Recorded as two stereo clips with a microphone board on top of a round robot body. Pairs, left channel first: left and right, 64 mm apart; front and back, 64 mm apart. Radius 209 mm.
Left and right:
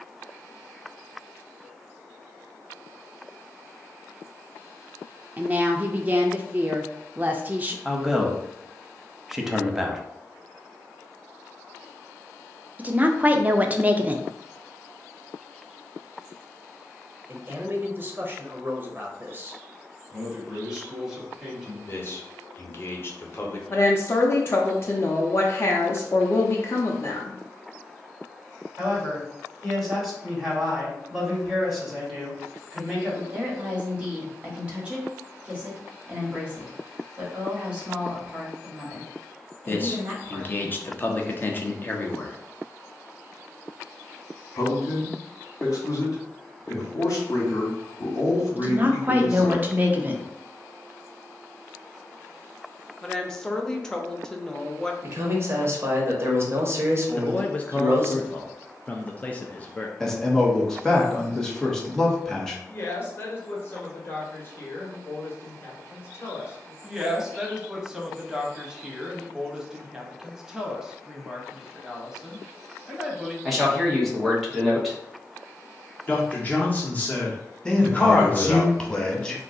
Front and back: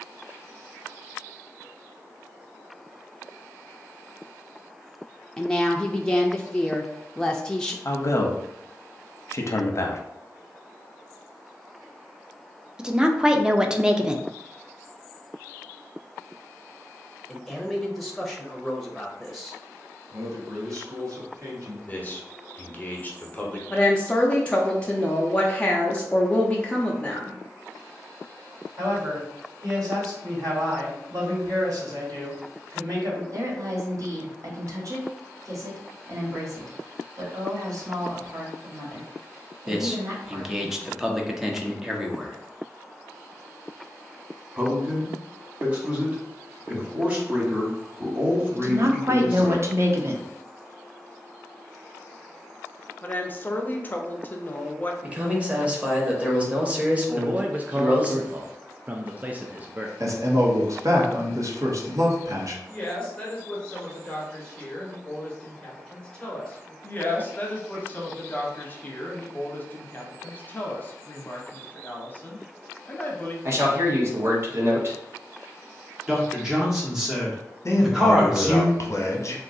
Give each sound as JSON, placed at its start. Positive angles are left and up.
{"t": 5.4, "sound": "a woman speaking", "azimuth_deg": -65, "distance_m": 0.6}
{"t": 7.8, "sound": "a man speaking", "azimuth_deg": -5, "distance_m": 0.8}
{"t": 12.8, "sound": "a woman speaking", "azimuth_deg": -115, "distance_m": 0.6}
{"t": 17.3, "sound": "a man speaking", "azimuth_deg": -85, "distance_m": 1.0}
{"t": 20.1, "sound": "a man speaking", "azimuth_deg": -170, "distance_m": 1.9}
{"t": 21.9, "sound": "a man speaking", "azimuth_deg": 55, "distance_m": 1.0}
{"t": 23.7, "sound": "a woman speaking", "azimuth_deg": 65, "distance_m": 0.7}
{"t": 28.8, "sound": "a man speaking", "azimuth_deg": 180, "distance_m": 1.8}
{"t": 33.3, "sound": "a woman speaking", "azimuth_deg": -160, "distance_m": 1.5}
{"t": 39.7, "sound": "a man speaking", "azimuth_deg": 100, "distance_m": 0.9}
{"t": 44.6, "sound": "a man speaking", "azimuth_deg": 115, "distance_m": 1.8}
{"t": 48.6, "sound": "a woman speaking", "azimuth_deg": -150, "distance_m": 0.8}
{"t": 53.0, "sound": "a woman speaking", "azimuth_deg": 15, "distance_m": 0.8}
{"t": 55.0, "sound": "a man speaking", "azimuth_deg": -120, "distance_m": 1.2}
{"t": 57.1, "sound": "a man speaking", "azimuth_deg": 135, "distance_m": 0.6}
{"t": 60.0, "sound": "a man speaking", "azimuth_deg": 170, "distance_m": 1.1}
{"t": 62.7, "sound": "a woman speaking", "azimuth_deg": 70, "distance_m": 1.3}
{"t": 66.8, "sound": "a woman speaking", "azimuth_deg": -20, "distance_m": 1.0}
{"t": 73.5, "sound": "a man speaking", "azimuth_deg": 180, "distance_m": 1.2}
{"t": 76.1, "sound": "a man speaking", "azimuth_deg": 105, "distance_m": 1.3}
{"t": 77.7, "sound": "a man speaking", "azimuth_deg": 20, "distance_m": 1.1}